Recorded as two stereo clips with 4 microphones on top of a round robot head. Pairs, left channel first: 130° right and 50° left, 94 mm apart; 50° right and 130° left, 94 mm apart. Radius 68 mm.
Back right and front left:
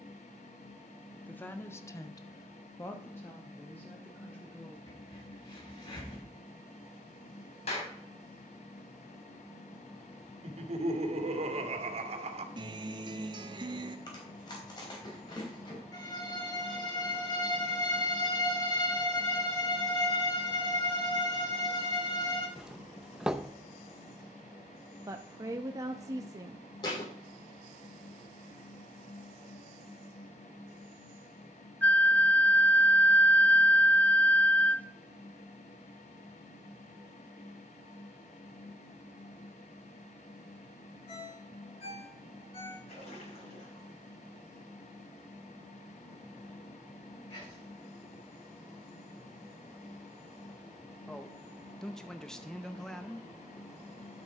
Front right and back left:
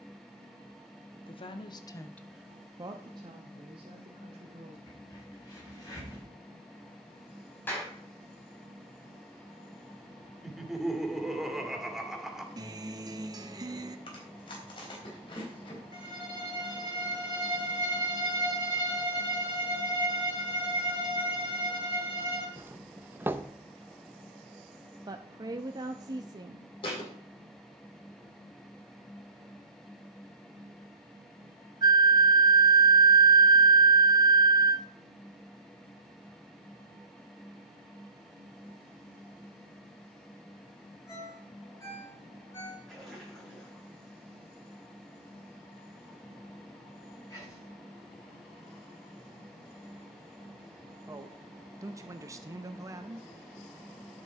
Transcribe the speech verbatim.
The Vanna's tent brought the town news at the country road. But pray without ceasing. Oh, don't you understand, Uncle Adam?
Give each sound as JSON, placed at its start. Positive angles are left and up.
{"t": 1.3, "sound": "a woman speaking", "azimuth_deg": -60, "distance_m": 1.7}
{"t": 4.9, "sound": "a crack", "azimuth_deg": -95, "distance_m": 6.5}
{"t": 7.7, "sound": "a clap", "azimuth_deg": -120, "distance_m": 4.0}
{"t": 10.4, "sound": "laughter", "azimuth_deg": 45, "distance_m": 2.0}
{"t": 12.6, "sound": "a guitar", "azimuth_deg": 85, "distance_m": 1.0}
{"t": 14.1, "sound": "chewing", "azimuth_deg": -85, "distance_m": 3.5}
{"t": 15.9, "sound": "a violin", "azimuth_deg": -85, "distance_m": 6.5}
{"t": 22.6, "sound": "a doorbell", "azimuth_deg": 120, "distance_m": 0.9}
{"t": 25.1, "sound": "a woman speaking", "azimuth_deg": 95, "distance_m": 0.7}
{"t": 26.8, "sound": "a thud", "azimuth_deg": -85, "distance_m": 6.0}
{"t": 31.8, "sound": "a flute", "azimuth_deg": 160, "distance_m": 0.6}
{"t": 41.1, "sound": "a ringtone", "azimuth_deg": -110, "distance_m": 7.0}
{"t": 42.9, "sound": "a splash", "azimuth_deg": -135, "distance_m": 7.0}
{"t": 47.3, "sound": "whispering", "azimuth_deg": -105, "distance_m": 8.0}
{"t": 51.1, "sound": "a man speaking", "azimuth_deg": 150, "distance_m": 0.9}